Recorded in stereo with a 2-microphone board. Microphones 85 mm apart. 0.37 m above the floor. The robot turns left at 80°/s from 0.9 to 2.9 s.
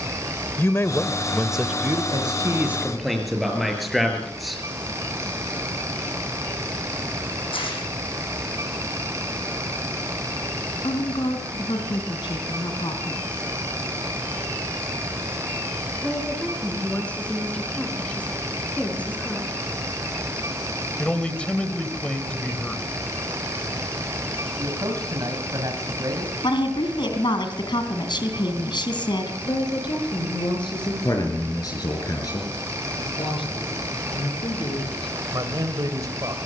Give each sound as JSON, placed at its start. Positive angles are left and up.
{"t": 0.6, "sound": "a man speaking", "azimuth_deg": 40, "distance_m": 1.0}
{"t": 2.1, "sound": "a man speaking", "azimuth_deg": -115, "distance_m": 5.5}
{"t": 7.5, "sound": "tearing paper", "side_deg": 80, "distance_m": 7.0}
{"t": 10.8, "sound": "a woman speaking", "side_deg": 65, "distance_m": 3.0}
{"t": 16.0, "sound": "a woman speaking", "side_deg": 15, "distance_m": 5.5}
{"t": 21.0, "sound": "a man speaking", "side_deg": 15, "distance_m": 2.0}
{"t": 24.6, "sound": "a man speaking", "side_deg": -50, "distance_m": 3.0}
{"t": 26.4, "sound": "a woman speaking", "side_deg": 60, "distance_m": 3.0}
{"t": 29.4, "sound": "a woman speaking", "side_deg": 55, "distance_m": 7.0}
{"t": 31.0, "sound": "a man speaking", "side_deg": 45, "distance_m": 4.5}
{"t": 33.0, "sound": "a man speaking", "side_deg": 75, "distance_m": 5.0}
{"t": 35.3, "sound": "a man speaking", "side_deg": -45, "distance_m": 1.8}